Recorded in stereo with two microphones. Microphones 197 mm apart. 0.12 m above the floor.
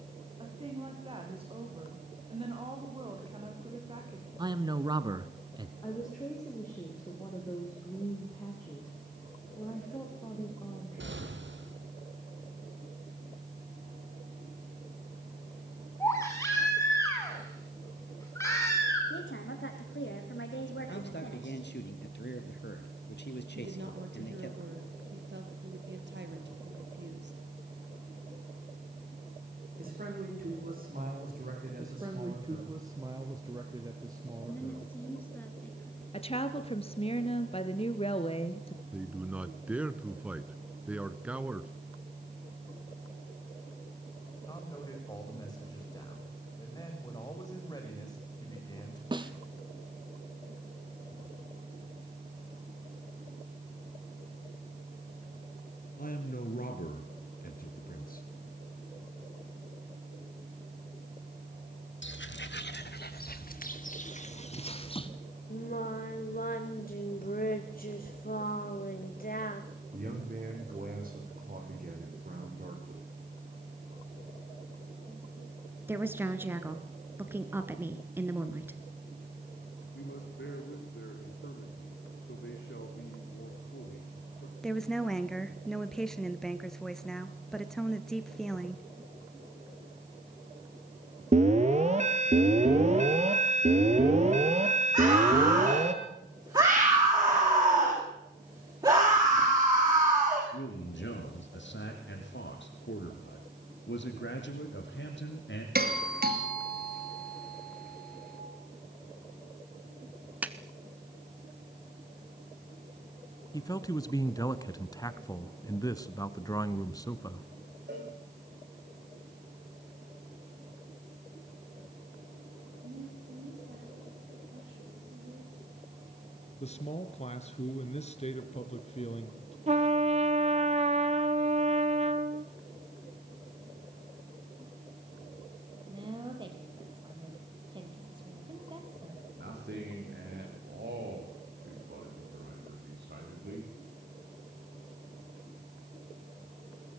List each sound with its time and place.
0.4 s a woman speaking: 30° right (ahead or behind), 8 m
4.4 s a man speaking: 20° right (ahead or behind), 1.2 m
5.8 s a woman speaking: 15° left (ahead or behind), 5 m
11.0 s an explosion: 70° right (ahead or behind), 1.6 m
16.0 s a baby crying: 15° left (ahead or behind), 9 m
19.1 s a woman speaking: 70° left (ahead or behind), 5.5 m
20.9 s a man speaking: 60° left (ahead or behind), 2.5 m
23.6 s a woman speaking: 65° right (ahead or behind), 3 m
29.8 s a man speaking: 45° right (ahead or behind), 9.5 m
31.8 s a man speaking: 20° right (ahead or behind), 1.9 m
34.5 s a woman speaking: 10° left (ahead or behind), 2.5 m
36.1 s a woman speaking: 30° left (ahead or behind), 1.9 m
38.9 s a man speaking: 5° right (ahead or behind), 1.2 m
44.5 s a man speaking: 20° left (ahead or behind), 8 m
49.1 s a snare drum: 25° right (ahead or behind), 1.7 m
56.0 s a man speaking: 50° left (ahead or behind), 2.5 m
62.0 s footsteps: 75° left (ahead or behind), 2 m; by 65.1 s 25° left (ahead or behind), 2.5 m
65.5 s singing: 50° left (ahead or behind), 3 m
69.9 s a man speaking: 45° right (ahead or behind), 7.5 m
75.9 s a woman speaking: 10° right (ahead or behind), 2 m
79.9 s a man speaking: 70° left (ahead or behind), 6.5 m
84.6 s a woman speaking: centre (ahead or behind), 1.7 m
91.3 s an alarm: 35° right (ahead or behind), 2.5 m
94.9 s a scream: 20° right (ahead or behind), 9.5 m
100.5 s a man speaking: 70° left (ahead or behind), 5 m
105.8 s a doorbell: 50° right (ahead or behind), 3 m
110.4 s a clap: 10° right (ahead or behind), 1.4 m
113.5 s a man speaking: 20° left (ahead or behind), 1.1 m
117.9 s a cowbell: 60° right (ahead or behind), 9 m
122.8 s a woman speaking: 60° right (ahead or behind), 6.5 m
126.6 s a man speaking: 35° left (ahead or behind), 1.9 m
129.7 s a trumpet: 35° right (ahead or behind), 0.9 m
135.9 s a woman speaking: 25° right (ahead or behind), 4.5 m
139.3 s a man speaking: 60° right (ahead or behind), 7 m